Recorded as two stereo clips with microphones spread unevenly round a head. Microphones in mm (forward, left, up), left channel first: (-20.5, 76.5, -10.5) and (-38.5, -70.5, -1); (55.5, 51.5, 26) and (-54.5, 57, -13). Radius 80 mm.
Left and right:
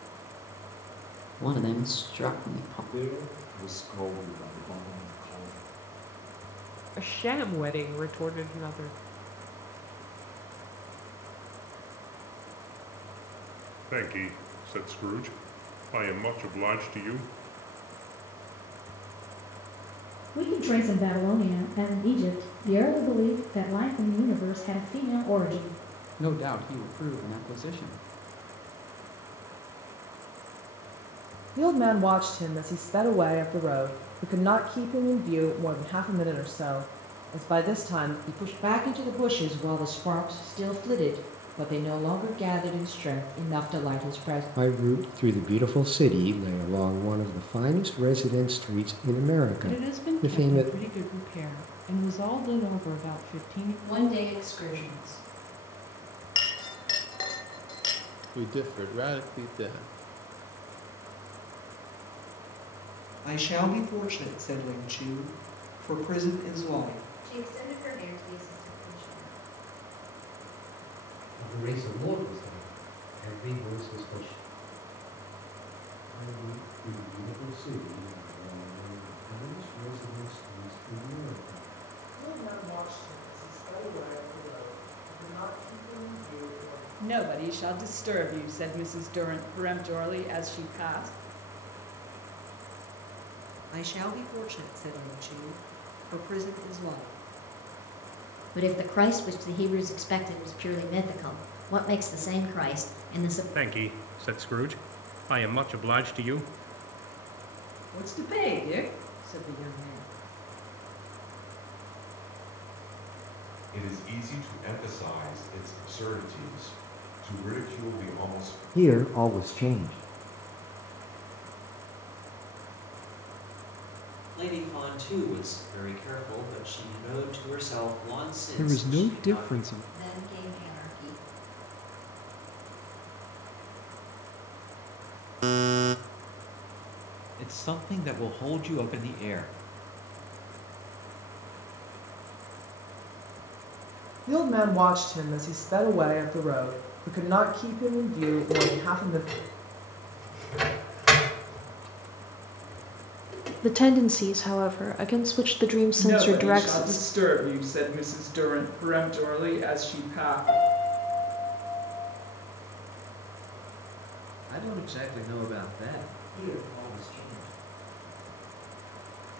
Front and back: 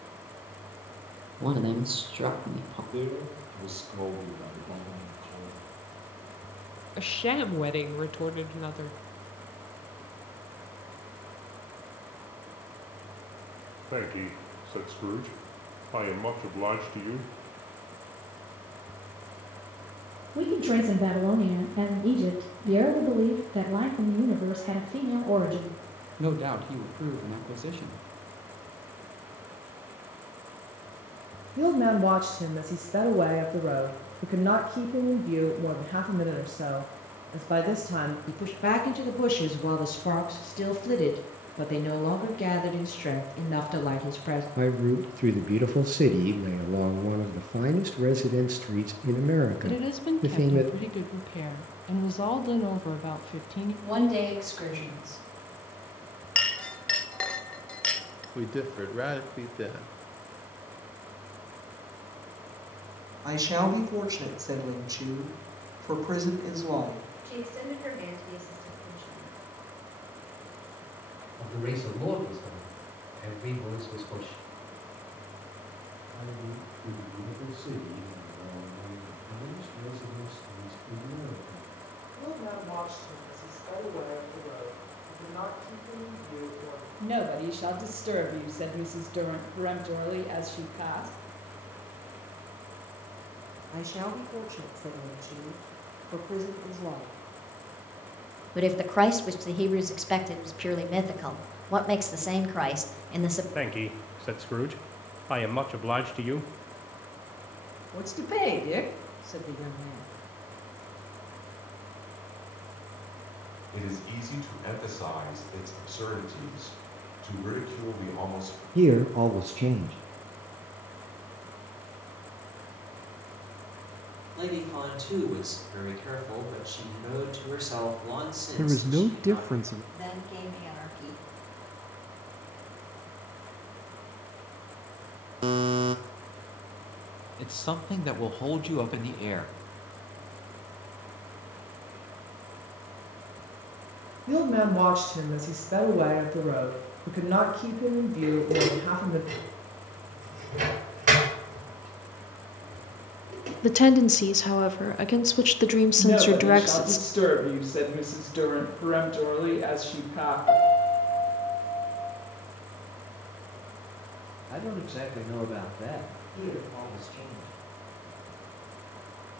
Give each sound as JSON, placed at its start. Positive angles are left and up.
{"t": 1.4, "sound": "a man speaking", "azimuth_deg": 135, "distance_m": 1.6}
{"t": 2.9, "sound": "a man speaking", "azimuth_deg": 150, "distance_m": 3.0}
{"t": 7.0, "sound": "a woman speaking", "azimuth_deg": 5, "distance_m": 0.8}
{"t": 13.9, "sound": "a man speaking", "azimuth_deg": -125, "distance_m": 1.3}
{"t": 20.4, "sound": "a woman speaking", "azimuth_deg": 135, "distance_m": 1.8}
{"t": 26.2, "sound": "a man speaking", "azimuth_deg": 145, "distance_m": 1.5}
{"t": 31.6, "sound": "a woman speaking", "azimuth_deg": -145, "distance_m": 0.9}
{"t": 38.3, "sound": "a woman speaking", "azimuth_deg": -35, "distance_m": 1.2}
{"t": 44.6, "sound": "a man speaking", "azimuth_deg": -145, "distance_m": 0.9}
{"t": 49.6, "sound": "a woman speaking", "azimuth_deg": 30, "distance_m": 1.0}
{"t": 53.8, "sound": "a woman speaking", "azimuth_deg": 90, "distance_m": 7.0}
{"t": 56.4, "sound": "a clink", "azimuth_deg": 35, "distance_m": 0.8}
{"t": 58.4, "sound": "a man speaking", "azimuth_deg": -70, "distance_m": 0.6}
{"t": 63.2, "sound": "a woman speaking", "azimuth_deg": 120, "distance_m": 2.5}
{"t": 67.2, "sound": "a woman speaking", "azimuth_deg": 105, "distance_m": 6.0}
{"t": 71.4, "sound": "a man speaking", "azimuth_deg": 80, "distance_m": 7.0}
{"t": 76.1, "sound": "a man speaking", "azimuth_deg": 125, "distance_m": 4.0}
{"t": 82.2, "sound": "a woman speaking", "azimuth_deg": 50, "distance_m": 4.5}
{"t": 87.0, "sound": "a woman speaking", "azimuth_deg": -135, "distance_m": 1.7}
{"t": 93.7, "sound": "a woman speaking", "azimuth_deg": -110, "distance_m": 1.4}
{"t": 98.5, "sound": "a woman speaking", "azimuth_deg": 90, "distance_m": 2.0}
{"t": 103.5, "sound": "a man speaking", "azimuth_deg": -95, "distance_m": 0.7}
{"t": 107.9, "sound": "a woman speaking", "azimuth_deg": 55, "distance_m": 2.5}
{"t": 113.7, "sound": "a man speaking", "azimuth_deg": 45, "distance_m": 6.5}
{"t": 118.8, "sound": "a man speaking", "azimuth_deg": 160, "distance_m": 0.7}
{"t": 124.4, "sound": "a man speaking", "azimuth_deg": 120, "distance_m": 5.5}
{"t": 128.6, "sound": "a man speaking", "azimuth_deg": 110, "distance_m": 0.5}
{"t": 129.9, "sound": "a woman speaking", "azimuth_deg": 65, "distance_m": 4.5}
{"t": 135.4, "sound": "a buzzer", "azimuth_deg": -140, "distance_m": 0.5}
{"t": 137.4, "sound": "a man speaking", "azimuth_deg": 30, "distance_m": 1.0}
{"t": 144.3, "sound": "a woman speaking", "azimuth_deg": -160, "distance_m": 1.5}
{"t": 148.2, "sound": "dishes clattering", "azimuth_deg": 175, "distance_m": 4.5}
{"t": 153.6, "sound": "a woman speaking", "azimuth_deg": 0, "distance_m": 0.8}
{"t": 156.0, "sound": "a woman speaking", "azimuth_deg": -60, "distance_m": 2.5}
{"t": 160.5, "sound": "a piano", "azimuth_deg": 40, "distance_m": 4.0}
{"t": 164.5, "sound": "a man speaking", "azimuth_deg": -90, "distance_m": 2.0}
{"t": 166.3, "sound": "a man speaking", "azimuth_deg": 50, "distance_m": 6.5}